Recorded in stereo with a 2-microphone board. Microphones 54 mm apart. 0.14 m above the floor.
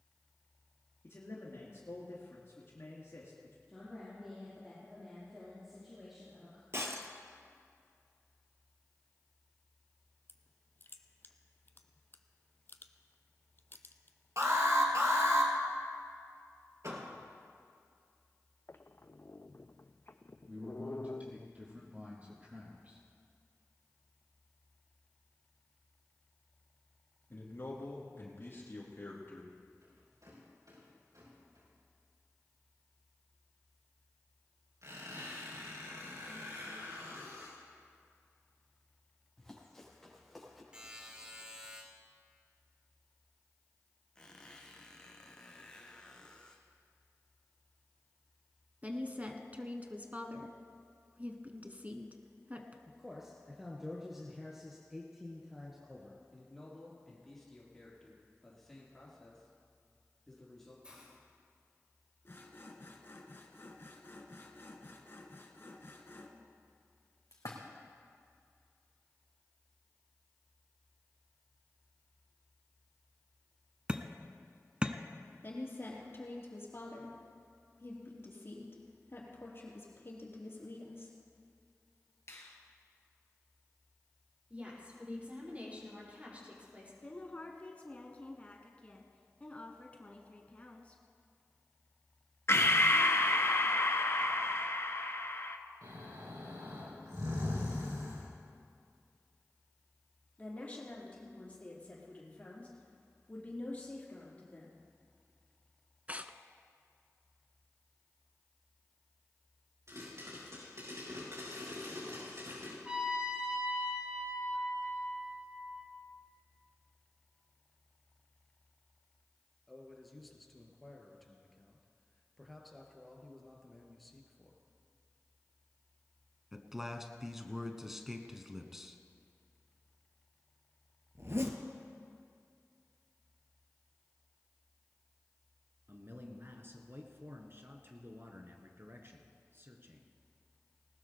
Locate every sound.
1.0 s a man speaking: 50° left (ahead or behind), 2.5 m
3.7 s a woman speaking: 5° right (ahead or behind), 5 m
6.7 s breaking glass: 55° right (ahead or behind), 1.4 m
10.3 s crushing: 35° left (ahead or behind), 0.8 m
14.4 s an alarm: 65° right (ahead or behind), 2 m
16.8 s a door slam: 60° right (ahead or behind), 2.5 m
18.7 s a squeak: 40° left (ahead or behind), 0.5 m
20.5 s a man speaking: 30° right (ahead or behind), 4 m
27.3 s a man speaking: 50° left (ahead or behind), 4 m
29.8 s a rattle: 75° right (ahead or behind), 6 m
34.8 s a squeak: 65° right (ahead or behind), 5.5 m
39.4 s running footsteps: 10° left (ahead or behind), 5 m; by 40.6 s 5° right (ahead or behind), 5 m
40.7 s a buzzer: 20° right (ahead or behind), 3.5 m
44.1 s a squeak: 15° left (ahead or behind), 1.8 m
48.8 s a woman speaking: 30° right (ahead or behind), 1.2 m
52.9 s a man speaking: 10° right (ahead or behind), 2.0 m
56.3 s a man speaking: 10° left (ahead or behind), 3.5 m
60.8 s a hiss: 20° right (ahead or behind), 6.5 m
62.2 s sawing: 45° left (ahead or behind), 1.5 m
67.3 s a splash: 85° left, 3 m
73.9 s hammering: 20° right (ahead or behind), 0.8 m
75.4 s a woman speaking: 45° left (ahead or behind), 3.5 m
82.3 s a finger snap: 55° left (ahead or behind), 2 m
84.5 s a woman speaking: 25° right (ahead or behind), 5.5 m
87.0 s a woman speaking: 25° left (ahead or behind), 1.2 m
92.5 s breathing: 50° left (ahead or behind), 0.8 m
95.8 s snoring: 85° right, 5 m
100.4 s a woman speaking: 25° left (ahead or behind), 4.5 m
106.1 s tearing paper: 25° right (ahead or behind), 0.5 m
109.9 s a pop: 60° right (ahead or behind), 6 m
112.8 s a trumpet: 20° right (ahead or behind), 3 m
119.7 s a man speaking: centre (ahead or behind), 2.5 m
126.5 s a man speaking: 5° right (ahead or behind), 1.1 m
131.2 s a zipper: 50° right (ahead or behind), 1.4 m
135.9 s a man speaking: 45° right (ahead or behind), 1.6 m